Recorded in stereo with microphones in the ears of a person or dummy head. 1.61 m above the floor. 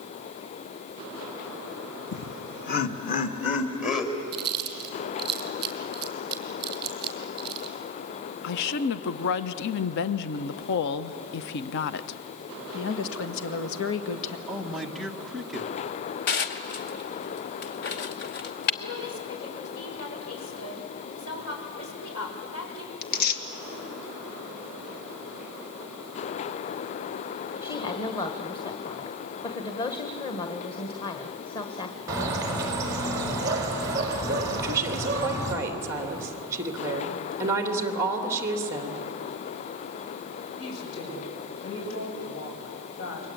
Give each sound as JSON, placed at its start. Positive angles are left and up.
{"t": 2.1, "sound": "laughter", "side_deg": 65, "distance_m": 1.0}
{"t": 4.3, "sound": "chewing", "side_deg": -30, "distance_m": 3.5}
{"t": 8.4, "sound": "a woman speaking", "side_deg": 60, "distance_m": 1.0}
{"t": 12.7, "sound": "a woman speaking", "side_deg": 70, "distance_m": 1.9}
{"t": 14.5, "sound": "a man speaking", "side_deg": 0, "distance_m": 2.0}
{"t": 16.3, "sound": "dishes clattering", "side_deg": 45, "distance_m": 1.0}
{"t": 18.8, "sound": "a woman speaking", "side_deg": 85, "distance_m": 7.5}
{"t": 23.0, "sound": "tearing paper", "side_deg": 50, "distance_m": 1.9}
{"t": 27.6, "sound": "a woman speaking", "side_deg": 30, "distance_m": 1.4}
{"t": 32.1, "sound": "a bird", "side_deg": -20, "distance_m": 5.5}
{"t": 34.5, "sound": "a woman speaking", "side_deg": -15, "distance_m": 3.0}
{"t": 40.6, "sound": "a woman speaking", "side_deg": 90, "distance_m": 9.0}